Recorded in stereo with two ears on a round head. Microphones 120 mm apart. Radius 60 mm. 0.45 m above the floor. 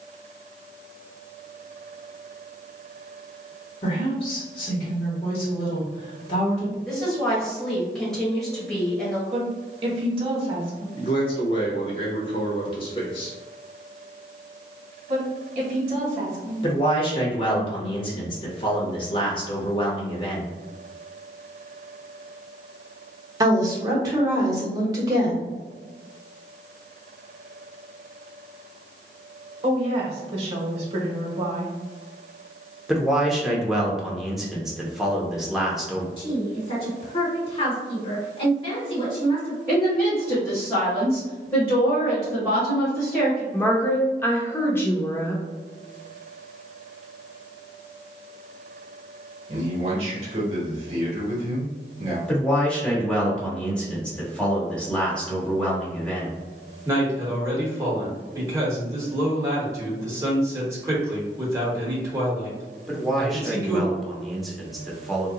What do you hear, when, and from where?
3.8 s a woman speaking: 45° left (ahead or behind), 1.3 m
6.9 s a woman speaking: 5° left (ahead or behind), 1.8 m
9.3 s a woman speaking: 40° right (ahead or behind), 1.0 m
11.0 s a man speaking: 40° left (ahead or behind), 1.1 m
15.1 s a woman speaking: 40° right (ahead or behind), 1.5 m
16.6 s a man speaking: 40° left (ahead or behind), 1.2 m
23.4 s a woman speaking: 25° right (ahead or behind), 1.0 m
29.6 s a woman speaking: 45° right (ahead or behind), 1.1 m
32.9 s a man speaking: centre (ahead or behind), 0.7 m
36.2 s a woman speaking: 40° left (ahead or behind), 1.7 m
39.7 s a woman speaking: 15° left (ahead or behind), 2.0 m
43.5 s a woman speaking: 15° left (ahead or behind), 0.7 m
49.5 s a man speaking: 45° right (ahead or behind), 1.5 m
52.3 s a man speaking: 10° left (ahead or behind), 1.4 m
56.9 s a man speaking: 20° right (ahead or behind), 1.3 m
62.9 s a man speaking: centre (ahead or behind), 0.8 m